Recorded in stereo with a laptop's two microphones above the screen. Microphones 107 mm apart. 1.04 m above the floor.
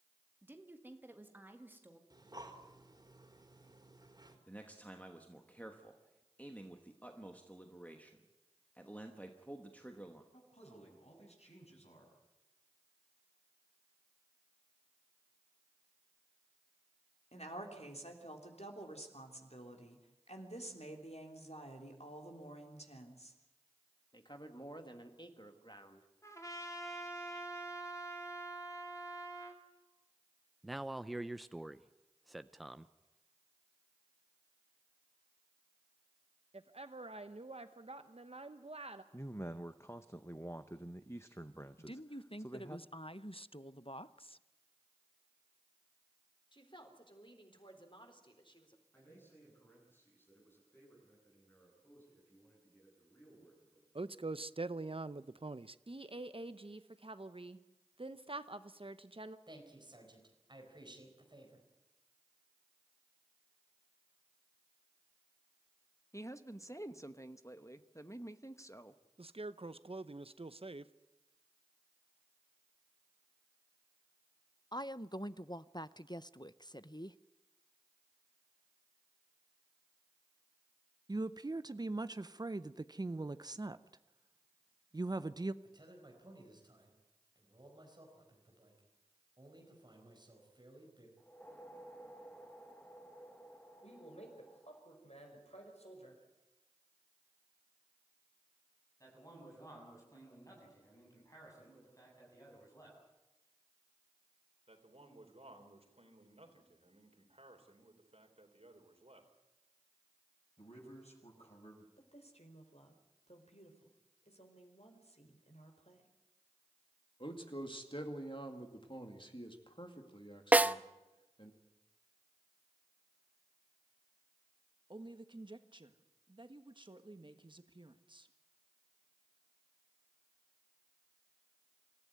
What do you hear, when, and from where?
0.4 s a woman speaking: 20° right (ahead or behind), 1.3 m
2.1 s breathing: 40° right (ahead or behind), 3.5 m
4.5 s a man speaking: 15° left (ahead or behind), 1.2 m
10.3 s a man speaking: 75° left (ahead or behind), 7 m
17.3 s a woman speaking: 80° left, 3.5 m
24.1 s a man speaking: 45° left (ahead or behind), 1.8 m
26.2 s a trumpet: 30° left (ahead or behind), 2.5 m
30.6 s a man speaking: centre (ahead or behind), 0.7 m
36.5 s a woman speaking: 65° right (ahead or behind), 0.7 m
39.1 s a man speaking: 25° left (ahead or behind), 0.6 m
41.8 s a woman speaking: 60° left (ahead or behind), 0.7 m
46.5 s a woman speaking: 50° left (ahead or behind), 4 m
48.9 s a man speaking: 20° left (ahead or behind), 9 m
54.0 s a man speaking: 55° right (ahead or behind), 0.6 m
55.9 s a woman speaking: 55° right (ahead or behind), 1.1 m
59.5 s a woman speaking: 45° right (ahead or behind), 4.5 m
66.1 s a woman speaking: 30° left (ahead or behind), 0.8 m
69.2 s a man speaking: 60° right (ahead or behind), 0.8 m
74.7 s a woman speaking: 40° left (ahead or behind), 0.6 m
81.1 s a woman speaking: 40° right (ahead or behind), 0.5 m
85.6 s a man speaking: 45° right (ahead or behind), 4.5 m
91.2 s a whoosh: 15° left (ahead or behind), 1.7 m
93.8 s a man speaking: 80° left, 5.5 m
99.0 s a man speaking: 30° left (ahead or behind), 8 m
104.7 s a man speaking: 70° right (ahead or behind), 4 m
110.6 s a man speaking: 80° left, 6.5 m
112.0 s a woman speaking: 80° left, 4 m
117.2 s a man speaking: 50° left (ahead or behind), 2 m
120.5 s a snare drum: 15° right (ahead or behind), 0.7 m
124.9 s a woman speaking: 50° right (ahead or behind), 1.7 m